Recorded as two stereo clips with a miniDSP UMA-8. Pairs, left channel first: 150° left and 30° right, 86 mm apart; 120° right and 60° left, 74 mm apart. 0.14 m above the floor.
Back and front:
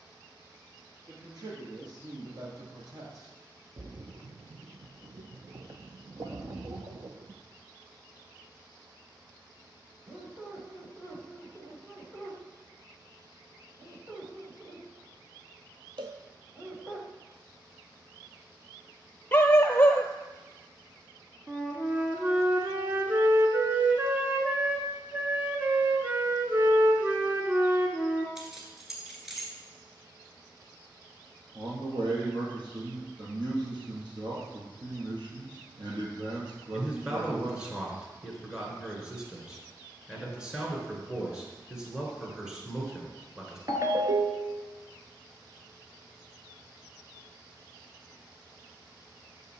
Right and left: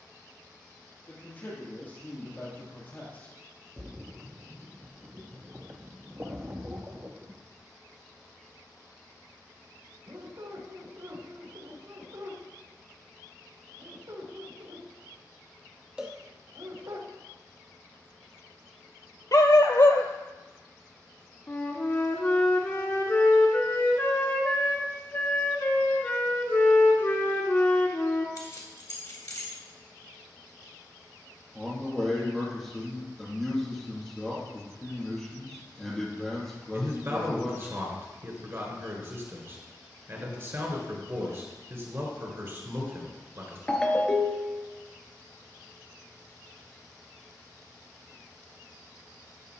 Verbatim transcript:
The contributors need a vote of protest. On the way, Murchison amuses himself with premonitions and advanced In his ballad songs, he had forgotten her existence, and at the sound of her voice, his love for her smote him like a...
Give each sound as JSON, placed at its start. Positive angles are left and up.
{"t": 1.1, "sound": "a man speaking", "azimuth_deg": -60, "distance_m": 3.0}
{"t": 3.8, "sound": "a splash", "azimuth_deg": 5, "distance_m": 0.7}
{"t": 10.1, "sound": "a squeak", "azimuth_deg": 35, "distance_m": 4.0}
{"t": 16.0, "sound": "a cowbell", "azimuth_deg": -20, "distance_m": 0.7}
{"t": 19.3, "sound": "a dog barking", "azimuth_deg": -145, "distance_m": 0.6}
{"t": 21.5, "sound": "a flute", "azimuth_deg": -80, "distance_m": 0.9}
{"t": 28.4, "sound": "keys jangling", "azimuth_deg": -115, "distance_m": 1.5}
{"t": 31.6, "sound": "a man speaking", "azimuth_deg": -35, "distance_m": 3.0}
{"t": 36.7, "sound": "a man speaking", "azimuth_deg": 45, "distance_m": 2.0}
{"t": 43.7, "sound": "a ringtone", "azimuth_deg": -50, "distance_m": 0.8}